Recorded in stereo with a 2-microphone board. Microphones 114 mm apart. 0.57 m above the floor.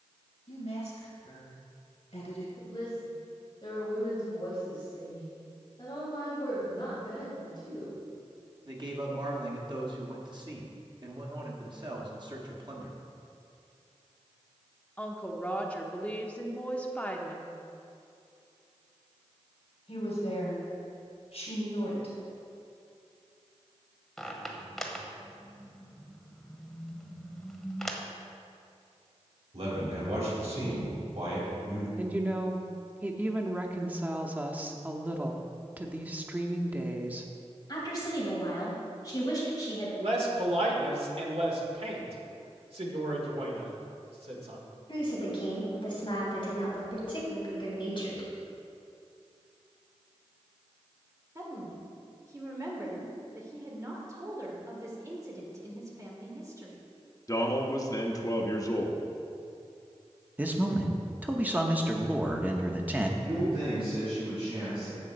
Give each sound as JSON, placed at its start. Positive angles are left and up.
{"t": 0.5, "sound": "a woman speaking", "side_deg": 70, "distance_m": 3.5}
{"t": 2.6, "sound": "a woman speaking", "side_deg": 40, "distance_m": 3.5}
{"t": 8.7, "sound": "a man speaking", "side_deg": -40, "distance_m": 1.4}
{"t": 15.0, "sound": "a woman speaking", "side_deg": 10, "distance_m": 0.9}
{"t": 19.9, "sound": "a woman speaking", "side_deg": 60, "distance_m": 3.0}
{"t": 24.2, "sound": "a squeak", "side_deg": 5, "distance_m": 0.9}
{"t": 29.5, "sound": "a man speaking", "side_deg": -70, "distance_m": 3.5}
{"t": 32.0, "sound": "a woman speaking", "side_deg": -15, "distance_m": 0.8}
{"t": 37.7, "sound": "a woman speaking", "side_deg": 30, "distance_m": 3.0}
{"t": 40.0, "sound": "a man speaking", "side_deg": -60, "distance_m": 1.5}
{"t": 44.9, "sound": "a woman speaking", "side_deg": 45, "distance_m": 3.5}
{"t": 51.4, "sound": "a woman speaking", "side_deg": -30, "distance_m": 1.8}
{"t": 57.3, "sound": "a man speaking", "side_deg": 30, "distance_m": 0.9}
{"t": 60.4, "sound": "a man speaking", "side_deg": -15, "distance_m": 0.8}
{"t": 63.2, "sound": "a man speaking", "side_deg": -50, "distance_m": 3.0}